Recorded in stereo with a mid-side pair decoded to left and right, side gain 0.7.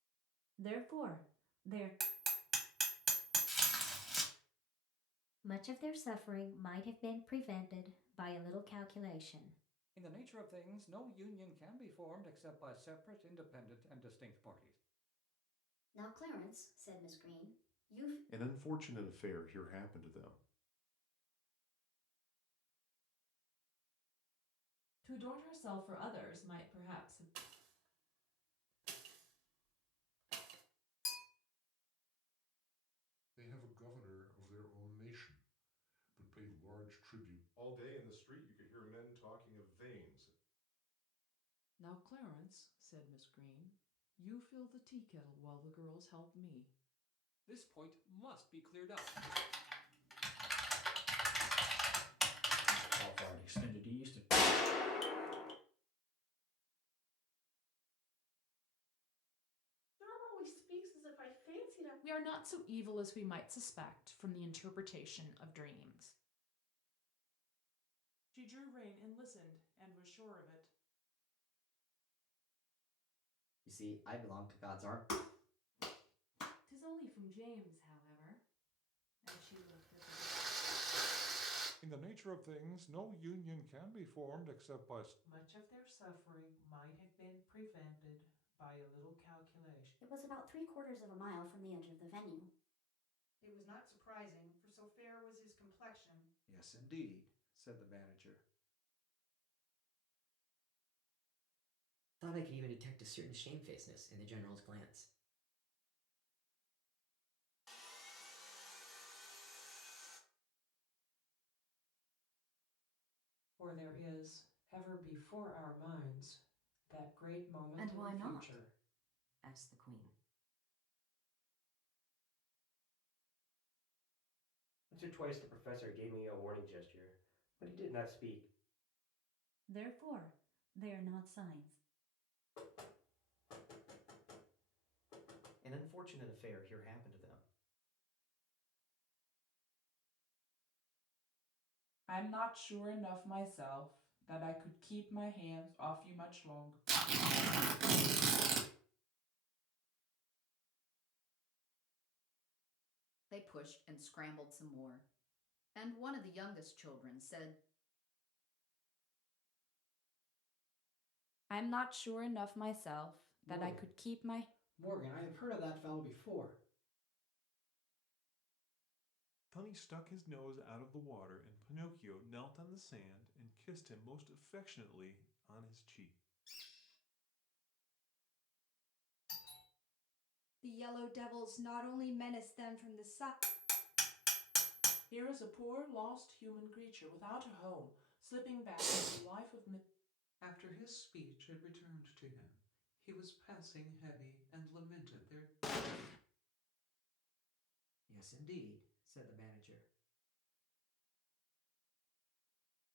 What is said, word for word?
Therefore, their much of their suffering might have been prevented by a little calculation. In the nature of things, no union can be formed except by separate, independent, and distinct parties. Now, Clarence, said Miss Green, you've... An unfortunate affair here happened to them. To adorn herself for others might perhaps have... They have a governor of their own nation, but pay large tribute. All day in the street you could hear men talking of veins. Now, Clarence, said Miss Green, you fill the tea kettle while the girls help me. This point must be cleared up. How far it extended east. Speaks as if I fancied him. We are not so evil as we might suspect from the interpretation of dreams. She drew rein and listened, and was sure of it. You see, I belong to God's army. 'Tis only from James, however. And she looked at him. In the nature of things, no union can be formed except by... Much of their suffering might have been prevented by a little calculation. It was about three quarters of a mile from the edge of the venue. It was not surprising, for so fair was his complexion. Yes, indeed, said the manager. Thought I could even detect a certain shamefacedness in the general's glance. For there is ever before our minds that great moment and in why the future. Not? Asked the Queen. Once or twice the professor gave me a warning gesture, but he did not speak. Therefore, they are not signs. An unfortunate affair here happened to them. I'm not sure enough myself that I could keep my hands off you much longer. They pushed and scrambled some more, and one of the youngest children said, I'm not sure enough myself that Morgan. I could keep my... Morgan, I have heard of that fellow before. Tunney stuck his nose out of the water, and Pinocchio knelt on the sand and kissed him most affectionately on his cheek. The yellow devils not only menaced them from the side. Here is a poor, lost human creature without a home, slipping back into the life of... After his speech had returned to him, he was passing heavy and lamented their... Yes, indeed, said the manager.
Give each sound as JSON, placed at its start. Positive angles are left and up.
{"t": 0.6, "sound": "a woman speaking", "azimuth_deg": -60, "distance_m": 0.6}
{"t": 2.0, "sound": "hammering", "azimuth_deg": -35, "distance_m": 1.1}
{"t": 3.5, "sound": "tearing paper", "azimuth_deg": 5, "distance_m": 1.1}
{"t": 5.4, "sound": "a woman speaking", "azimuth_deg": 40, "distance_m": 0.8}
{"t": 10.0, "sound": "a man speaking", "azimuth_deg": 0, "distance_m": 0.7}
{"t": 15.9, "sound": "a woman speaking", "azimuth_deg": 70, "distance_m": 2.0}
{"t": 18.3, "sound": "a man speaking", "azimuth_deg": 35, "distance_m": 0.7}
{"t": 25.0, "sound": "a woman speaking", "azimuth_deg": 55, "distance_m": 1.8}
{"t": 27.4, "sound": "a pop", "azimuth_deg": -70, "distance_m": 0.6}
{"t": 31.1, "sound": "a bell", "azimuth_deg": 55, "distance_m": 1.2}
{"t": 33.4, "sound": "a man speaking", "azimuth_deg": -5, "distance_m": 1.2}
{"t": 37.6, "sound": "a man speaking", "azimuth_deg": 65, "distance_m": 2.0}
{"t": 41.8, "sound": "a woman speaking", "azimuth_deg": 65, "distance_m": 0.5}
{"t": 47.5, "sound": "a man speaking", "azimuth_deg": 40, "distance_m": 0.9}
{"t": 49.0, "sound": "typing on a keyboard", "azimuth_deg": 5, "distance_m": 0.8}
{"t": 53.0, "sound": "a man speaking", "azimuth_deg": 60, "distance_m": 1.9}
{"t": 54.3, "sound": "a gunshot", "azimuth_deg": 40, "distance_m": 1.1}
{"t": 60.0, "sound": "a woman speaking", "azimuth_deg": 70, "distance_m": 2.5}
{"t": 62.0, "sound": "a woman speaking", "azimuth_deg": 55, "distance_m": 0.6}
{"t": 68.3, "sound": "a woman speaking", "azimuth_deg": 30, "distance_m": 1.3}
{"t": 73.7, "sound": "a man speaking", "azimuth_deg": 35, "distance_m": 0.8}
{"t": 75.1, "sound": "a clap", "azimuth_deg": 50, "distance_m": 1.8}
{"t": 76.7, "sound": "a woman speaking", "azimuth_deg": 50, "distance_m": 1.7}
{"t": 79.3, "sound": "crumpling", "azimuth_deg": -20, "distance_m": 1.0}
{"t": 81.8, "sound": "a man speaking", "azimuth_deg": -30, "distance_m": 0.5}
{"t": 85.2, "sound": "a woman speaking", "azimuth_deg": 65, "distance_m": 2.0}
{"t": 90.0, "sound": "a woman speaking", "azimuth_deg": 55, "distance_m": 1.3}
{"t": 93.4, "sound": "a woman speaking", "azimuth_deg": 65, "distance_m": 2.0}
{"t": 96.5, "sound": "a man speaking", "azimuth_deg": 35, "distance_m": 0.8}
{"t": 102.2, "sound": "a man speaking", "azimuth_deg": -60, "distance_m": 0.5}
{"t": 107.7, "sound": "sawing", "azimuth_deg": 15, "distance_m": 0.9}
{"t": 113.6, "sound": "a woman speaking", "azimuth_deg": 65, "distance_m": 2.0}
{"t": 117.8, "sound": "a woman speaking", "azimuth_deg": -50, "distance_m": 0.9}
{"t": 124.9, "sound": "a man speaking", "azimuth_deg": 60, "distance_m": 1.4}
{"t": 129.7, "sound": "a woman speaking", "azimuth_deg": -65, "distance_m": 0.8}
{"t": 132.6, "sound": "knocking", "azimuth_deg": 65, "distance_m": 1.8}
{"t": 135.6, "sound": "a man speaking", "azimuth_deg": 40, "distance_m": 1.3}
{"t": 142.1, "sound": "a woman speaking", "azimuth_deg": 40, "distance_m": 1.5}
{"t": 146.9, "sound": "tearing paper", "azimuth_deg": -50, "distance_m": 0.9}
{"t": 153.3, "sound": "a woman speaking", "azimuth_deg": 45, "distance_m": 0.8}
{"t": 161.5, "sound": "a woman speaking", "azimuth_deg": 25, "distance_m": 0.5}
{"t": 163.5, "sound": "a man speaking", "azimuth_deg": 65, "distance_m": 1.3}
{"t": 169.5, "sound": "a man speaking", "azimuth_deg": 35, "distance_m": 0.6}
{"t": 176.5, "sound": "a bird", "azimuth_deg": 35, "distance_m": 0.8}
{"t": 179.3, "sound": "a doorbell", "azimuth_deg": 70, "distance_m": 2.5}
{"t": 180.6, "sound": "a woman speaking", "azimuth_deg": 55, "distance_m": 0.8}
{"t": 183.4, "sound": "hammering", "azimuth_deg": 40, "distance_m": 1.2}
{"t": 185.1, "sound": "a woman speaking", "azimuth_deg": 65, "distance_m": 1.3}
{"t": 188.8, "sound": "breathing", "azimuth_deg": -30, "distance_m": 0.8}
{"t": 190.4, "sound": "a woman speaking", "azimuth_deg": 65, "distance_m": 1.6}
{"t": 195.6, "sound": "a gunshot", "azimuth_deg": 25, "distance_m": 0.6}
{"t": 198.1, "sound": "a man speaking", "azimuth_deg": 50, "distance_m": 1.7}